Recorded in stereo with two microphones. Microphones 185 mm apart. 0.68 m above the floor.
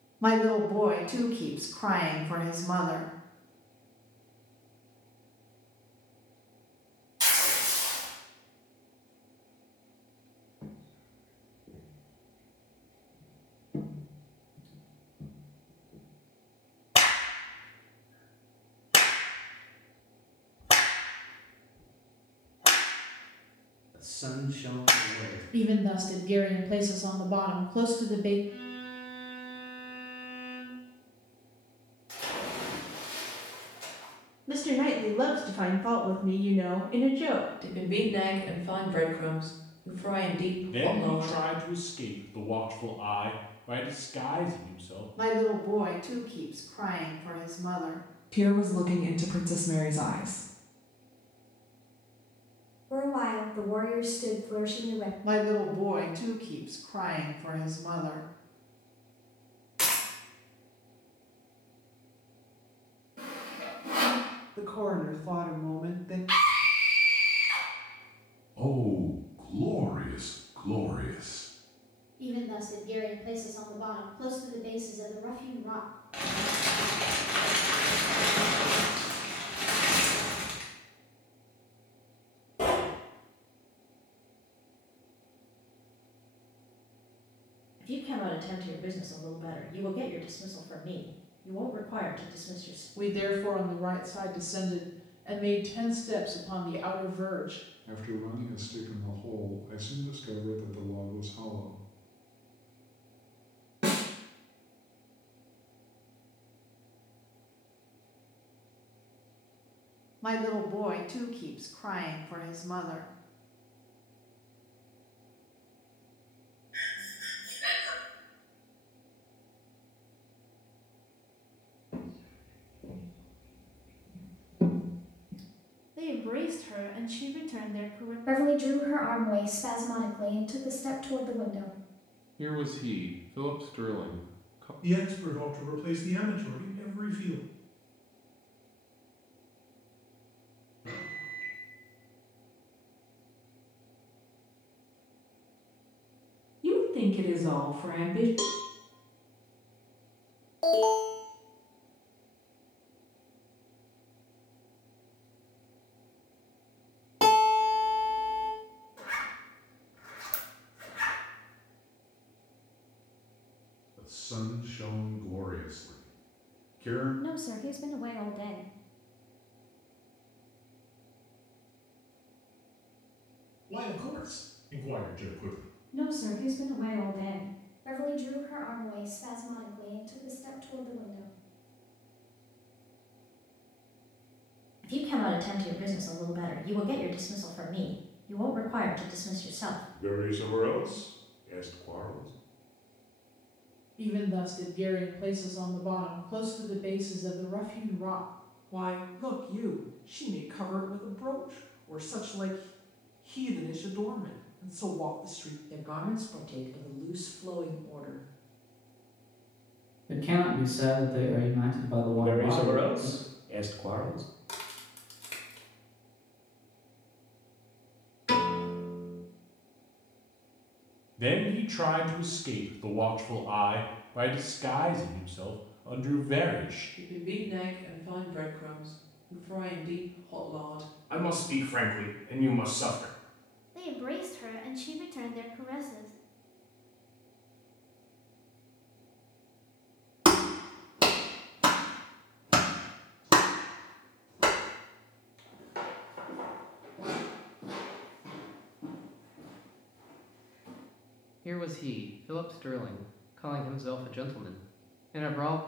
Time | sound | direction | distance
0.2 | a woman speaking | 10° right (ahead or behind) | 0.8 m
7.2 | tearing paper | 25° right (ahead or behind) | 1.3 m
10.6 | footsteps | 20° right (ahead or behind) | 1.2 m
16.9 | a crack | 30° left (ahead or behind) | 0.7 m
23.9 | a man speaking | 50° right (ahead or behind) | 0.9 m
25.5 | a woman speaking | 50° right (ahead or behind) | 0.7 m
28.5 | a violin | 40° left (ahead or behind) | 1.9 m
32.1 | a splash | 30° left (ahead or behind) | 1.5 m
34.5 | a woman speaking | 15° right (ahead or behind) | 0.9 m
37.6 | a woman speaking | 65° left (ahead or behind) | 1.2 m
40.7 | a man speaking | 35° left (ahead or behind) | 0.8 m
45.2 | a woman speaking | 65° right (ahead or behind) | 1.2 m
48.3 | a woman speaking | 30° left (ahead or behind) | 0.5 m
52.9 | a woman speaking | 20° left (ahead or behind) | 2 m
55.2 | a woman speaking | 45° right (ahead or behind) | 0.7 m
59.8 | a dropped coin | 5° right (ahead or behind) | 0.6 m
63.2 | sawing | 50° right (ahead or behind) | 1.0 m
64.6 | a woman speaking | 15° right (ahead or behind) | 1.0 m
66.3 | a scream | 5° left (ahead or behind) | 1.2 m
68.6 | a man speaking | 45° right (ahead or behind) | 1.3 m
72.2 | a woman speaking | 55° right (ahead or behind) | 1.2 m
76.1 | crumpling | 10° right (ahead or behind) | 1.0 m
82.6 | knocking | 40° left (ahead or behind) | 1.3 m
87.8 | a woman speaking | 30° left (ahead or behind) | 0.9 m
93.0 | a woman speaking | 15° right (ahead or behind) | 1.4 m
97.8 | a man speaking | 45° right (ahead or behind) | 0.9 m
103.8 | a snare drum | 70° right (ahead or behind) | 0.8 m
110.2 | a woman speaking | 5° left (ahead or behind) | 0.7 m
116.7 | breathing | 50° right (ahead or behind) | 1.2 m
121.9 | footsteps | 55° left (ahead or behind) | 1.4 m
126.0 | a woman speaking | 45° right (ahead or behind) | 0.9 m
128.3 | a woman speaking | 5° left (ahead or behind) | 1.6 m
132.4 | a man speaking | 30° right (ahead or behind) | 0.6 m
134.8 | a man speaking | 60° right (ahead or behind) | 1.6 m
140.8 | a microwave | 60° left (ahead or behind) | 1.5 m
146.6 | a woman speaking | 35° right (ahead or behind) | 1.1 m
148.4 | a cowbell | 15° left (ahead or behind) | 0.6 m
150.6 | an alarm | 25° left (ahead or behind) | 0.5 m
157.2 | a guitar | 30° right (ahead or behind) | 1.2 m
159.0 | a zipper | 5° left (ahead or behind) | 1.3 m
160.3 | a ringtone | 65° right (ahead or behind) | 0.6 m
164.0 | a man speaking | 10° left (ahead or behind) | 0.9 m
167.2 | a woman speaking | 25° left (ahead or behind) | 0.5 m
173.7 | a man speaking | 60° right (ahead or behind) | 2.0 m
175.9 | a woman speaking | 60° left (ahead or behind) | 2 m
177.8 | a woman speaking | 40° left (ahead or behind) | 1.7 m
184.8 | a woman speaking | 15° right (ahead or behind) | 1.4 m
189.9 | a man speaking | 40° left (ahead or behind) | 0.8 m
194.0 | a woman speaking | 10° right (ahead or behind) | 1.3 m
198.7 | a woman speaking | 5° right (ahead or behind) | 1.1 m
205.7 | a woman speaking | 5° right (ahead or behind) | 1.3 m
210.1 | a man speaking | 20° right (ahead or behind) | 1.4 m
212.2 | a man speaking | 35° right (ahead or behind) | 0.7 m
214.5 | a crack | 35° left (ahead or behind) | 0.7 m
218.3 | a piano | 70° left (ahead or behind) | 0.8 m
221.2 | a man speaking | 20° right (ahead or behind) | 0.7 m
227.0 | a woman speaking | 45° right (ahead or behind) | 1.5 m
231.1 | a man speaking | 45° left (ahead or behind) | 2.0 m
233.8 | a woman speaking | 5° right (ahead or behind) | 0.9 m
240.2 | a clap | 25° right (ahead or behind) | 1.0 m
245.4 | footsteps | 65° right (ahead or behind) | 1.4 m
251.4 | a man speaking | 5° left (ahead or behind) | 0.5 m